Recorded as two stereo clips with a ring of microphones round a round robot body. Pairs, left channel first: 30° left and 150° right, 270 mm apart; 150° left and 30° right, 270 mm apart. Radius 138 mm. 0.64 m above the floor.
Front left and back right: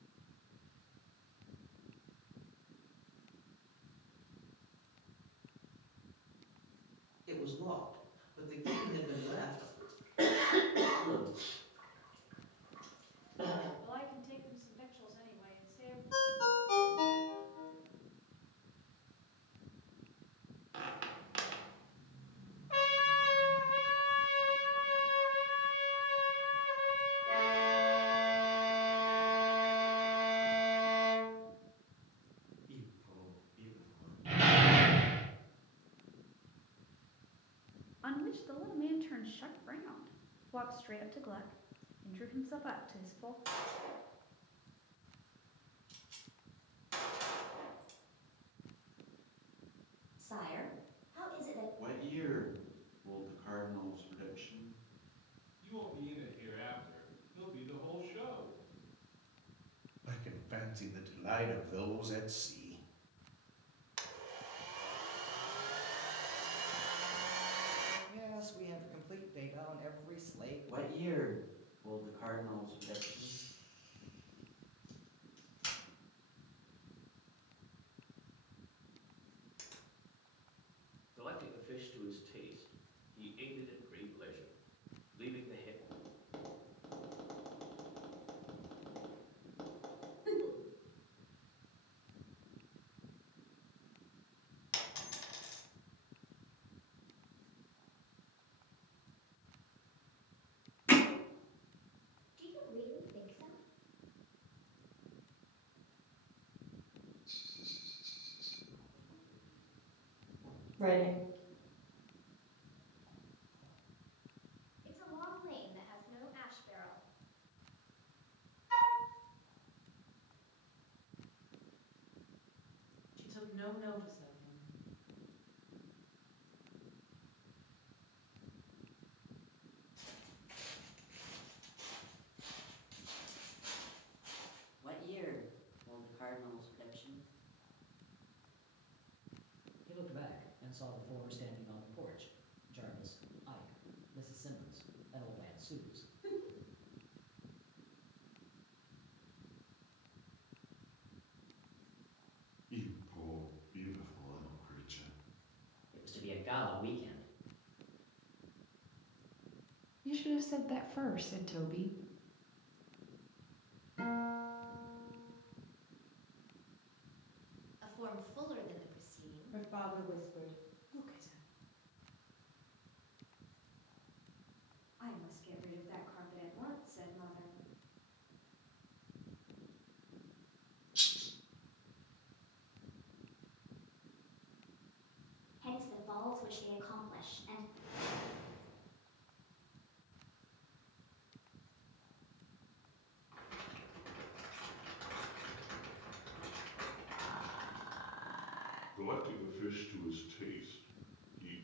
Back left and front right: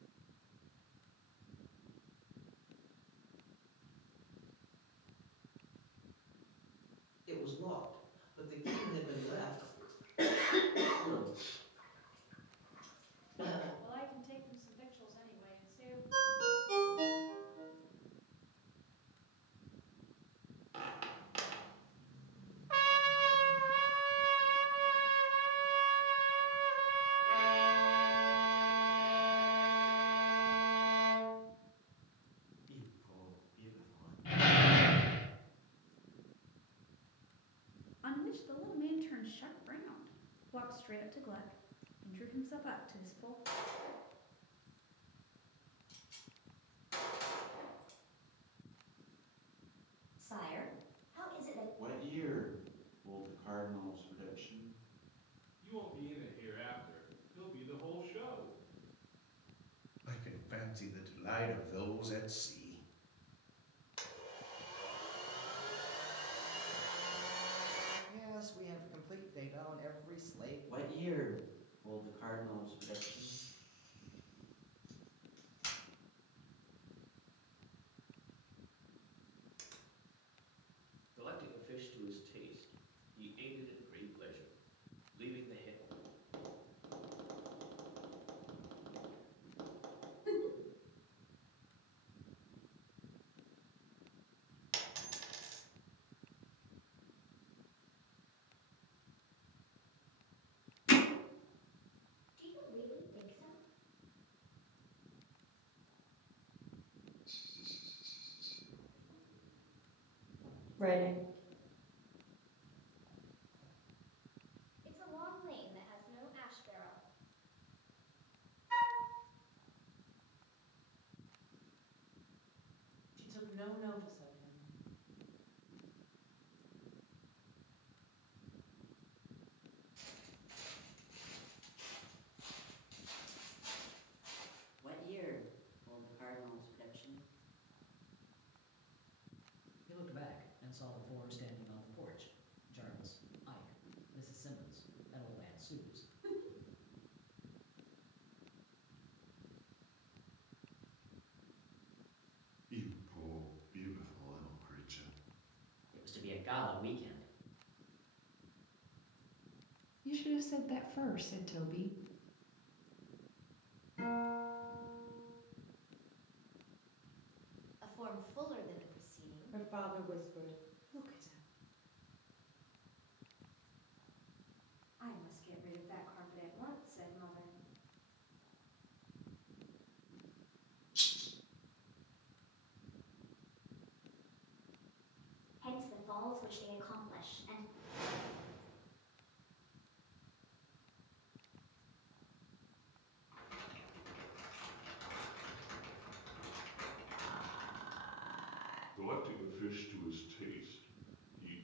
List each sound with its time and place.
7.3 s a woman speaking: 165° left, 1.7 m
8.6 s a cough: 160° right, 0.9 m
13.8 s a woman speaking: 90° left, 1.2 m
16.1 s a ringtone: 30° left, 0.6 m
20.7 s a squeak: 100° right, 0.6 m
22.7 s a trumpet: 40° right, 0.5 m
27.3 s a violin: 75° right, 0.8 m
32.7 s a man speaking: 155° left, 1.1 m
34.2 s a door slam: 145° left, 1.0 m
38.0 s a woman speaking: 115° left, 0.6 m
43.5 s a gunshot: 170° right, 1.1 m
50.2 s a woman speaking: 135° left, 2 m
51.8 s a man speaking: 100° right, 1.4 m
55.6 s a man speaking: 110° right, 1.8 m
60.1 s a man speaking: 165° left, 0.7 m
64.0 s a blender: 140° right, 0.6 m
68.1 s a man speaking: 95° right, 0.6 m
70.7 s a man speaking: 135° left, 1.8 m
72.8 s tape being pulled: 105° left, 1.8 m
79.6 s a finger snap: 30° right, 1.1 m
81.2 s a man speaking: 65° right, 1.1 m
85.8 s tapping: 55° right, 0.6 m
90.2 s a giggle: 120° left, 1.2 m
94.7 s a dropped coin: 25° right, 1.0 m
100.9 s hammering: 110° left, 0.6 m
102.4 s a woman speaking: 125° left, 2.0 m
107.3 s a bell: 105° left, 1.7 m
108.7 s writing: 110° right, 1.0 m
114.8 s a woman speaking: 40° left, 0.9 m
118.7 s a flute: 70° left, 1.2 m
123.2 s a woman speaking: 45° left, 1.1 m
130.0 s footsteps: 40° right, 0.7 m; by 134.7 s 140° left, 2.5 m
134.8 s a man speaking: 100° left, 1.1 m
139.9 s a man speaking: 150° left, 0.7 m
146.2 s a giggle: 30° right, 1.2 m
152.7 s a man speaking: 20° right, 0.9 m
155.9 s a man speaking: 20° right, 1.1 m
160.1 s a woman speaking: 115° left, 0.6 m
164.0 s a guitar: 85° left, 1.7 m
167.8 s a woman speaking: 110° right, 0.9 m
169.5 s a woman speaking: 55° left, 0.7 m
175.0 s a woman speaking: 105° left, 1.7 m
180.9 s a rattle: 125° left, 2.0 m
185.6 s a woman speaking: 100° left, 1.4 m
187.7 s a whoosh: 60° left, 0.9 m
193.3 s crumpling: 125° left, 1.6 m
197.1 s a rattle: 80° right, 0.6 m
199.0 s a man speaking: 75° left, 1.3 m